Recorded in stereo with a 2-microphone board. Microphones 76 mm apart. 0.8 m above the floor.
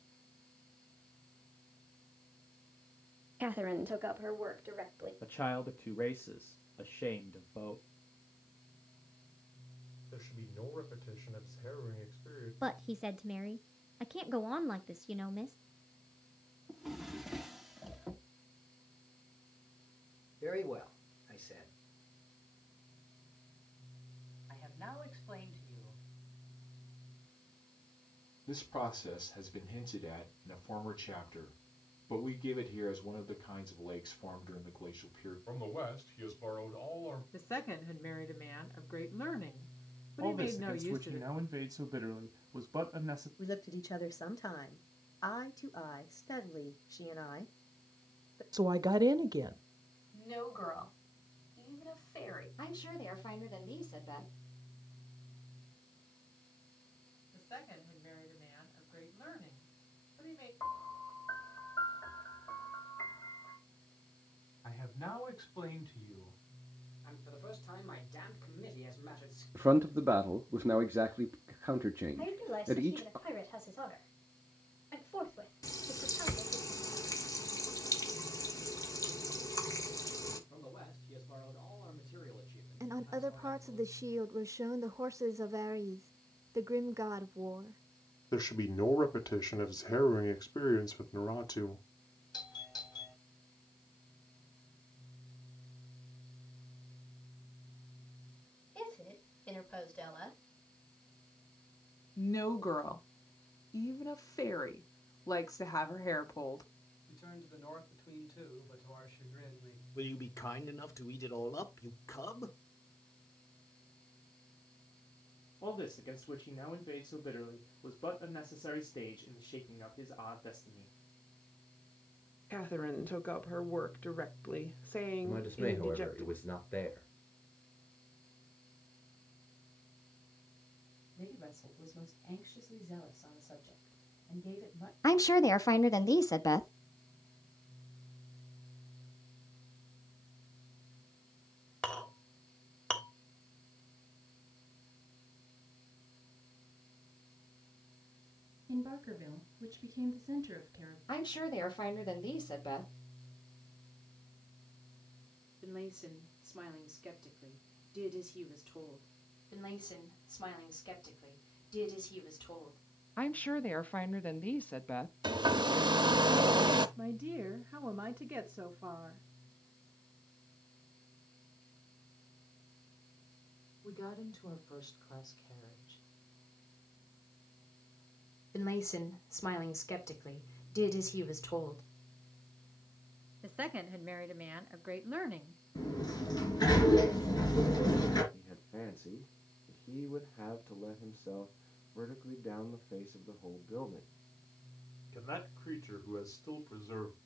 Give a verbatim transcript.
Catherine took up her work directly. A child of two races, ashamed of both. There should be no repetition of this harrowing experience. But, he said to Mary, I can't go on like this, you know, miss. Very well, I said. I have now explained to you. This process has been hinted at in a former chapter, but we give it here as one of the kinds of lakes formed during the glacial period. From the west, he has borrowed all our... The second had married a man of great learning, but all he made no use of it. All this against which he now invades so bitterly was but a necessity. We looked at each other some time, eye to eye, steadily, she and I. So I got in again. No girl, even a fairy. I'm sure they are finer than me, said Beth. The second had married a man of great learning, but he made... I have now explained to you. And for the first time, my damned committee has mattered. The front of the battle was now exactly counterchanged. I realized that each even a pirate has his honor. And forthwith, it propounded From the west, he has borrowed all our material achievements. And on other parts of the shield were shown the horses of Ares, the grim god of war. There should be no repetition of his harrowing experience with Naratu. Interposed Ella. No girl, even a fairy, likes to have her hair pulled. We turned to the north between two, but to our chagrin we... Will you be kind enough to eat it all up, you cub? All this against which he now invades so bitterly was but a necessary stage in the shaping of his odd destiny. Catherine took up her work directly, saying... To my dismay, however, dejected... it was not there. Lady Russell was most anxiously zealous on the subject, and gave it much... I'm sure they are finer than these, said Beth. In Barkerville, which became the center of terror... I'm sure they are finer than these, said Beth. Finlayson, smiling skeptically, did as he was told. Finlayson, smiling skeptically, did as he was told. I'm sure they are finer than these, said Beth. My dear, how am I to get so far? We got into our first-class carriage. Finlayson, smiling skeptically, did as he was told. The second had married a man of great learning. He had fancied that he would have to let himself vertically down the face of the whole building. Can that creature who has still preserved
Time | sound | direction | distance
3.4 | a woman speaking | 20° right (ahead or behind) | 0.6 m
5.2 | a man speaking | 30° left (ahead or behind) | 0.9 m
10.1 | a man speaking | 55° left (ahead or behind) | 3.5 m
12.6 | a woman speaking | 5° right (ahead or behind) | 0.6 m
16.7 | a drawer | 5° right (ahead or behind) | 0.9 m
20.4 | a man speaking | 20° left (ahead or behind) | 2.5 m
24.5 | a man speaking | 20° left (ahead or behind) | 5 m
28.5 | a man speaking | 85° left | 4.5 m
35.5 | a man speaking | 45° left (ahead or behind) | 4 m
37.3 | a woman speaking | 35° left (ahead or behind) | 1.0 m
40.2 | a man speaking | 45° right (ahead or behind) | 1.1 m
43.4 | a woman speaking | 55° left (ahead or behind) | 1.2 m
48.5 | a woman speaking | 60° right (ahead or behind) | 0.7 m
50.1 | a woman speaking | 55° left (ahead or behind) | 6 m
52.6 | a woman speaking | 75° left (ahead or behind) | 3 m
57.3 | a woman speaking | 50° left (ahead or behind) | 6 m
60.6 | a piano | 45° left (ahead or behind) | 1.7 m
64.6 | a man speaking | 65° left (ahead or behind) | 5 m
67.0 | a man speaking | 65° left (ahead or behind) | 3 m
69.5 | a man speaking | 30° right (ahead or behind) | 0.7 m
72.2 | a woman speaking | 35° left (ahead or behind) | 4 m
75.6 | a running tap | 50° left (ahead or behind) | 1.4 m
80.5 | a man speaking | 70° left (ahead or behind) | 6 m
82.8 | a woman speaking | 40° right (ahead or behind) | 0.6 m
88.3 | a man speaking | 60° left (ahead or behind) | 1.3 m
92.3 | a doorbell | 65° left (ahead or behind) | 6.5 m
98.8 | a woman speaking | 20° left (ahead or behind) | 4.5 m
102.2 | a woman speaking | 50° left (ahead or behind) | 1.2 m
107.1 | a man speaking | 60° left (ahead or behind) | 5 m
110.0 | a man speaking | 40° left (ahead or behind) | 1.3 m
115.6 | a man speaking | 75° left (ahead or behind) | 1.7 m
122.5 | a woman speaking | 25° left (ahead or behind) | 1.1 m
125.2 | a man speaking | 30° left (ahead or behind) | 3 m
131.2 | a woman speaking | 45° left (ahead or behind) | 3.5 m
135.0 | a woman speaking | 50° left (ahead or behind) | 0.7 m
141.8 | a clink | 15° left (ahead or behind) | 1.4 m
148.7 | a woman speaking | 45° right (ahead or behind) | 3 m
151.1 | a woman speaking | 75° left (ahead or behind) | 2.5 m
155.6 | a woman speaking | 10° right (ahead or behind) | 2.0 m
159.5 | a woman speaking | 80° left | 5 m
163.2 | a woman speaking | 20° left (ahead or behind) | 0.7 m
165.2 | a hair dryer | 85° right | 0.6 m
167.0 | a woman speaking | 20° right (ahead or behind) | 0.9 m
173.8 | a woman speaking | 60° left (ahead or behind) | 2.5 m
178.5 | a woman speaking | 40° left (ahead or behind) | 2 m
183.4 | a woman speaking | 20° right (ahead or behind) | 1.0 m
185.8 | a sliding door | 60° left (ahead or behind) | 3 m
188.3 | a man speaking | 30° left (ahead or behind) | 1.2 m
195.1 | a man speaking | 50° left (ahead or behind) | 3.5 m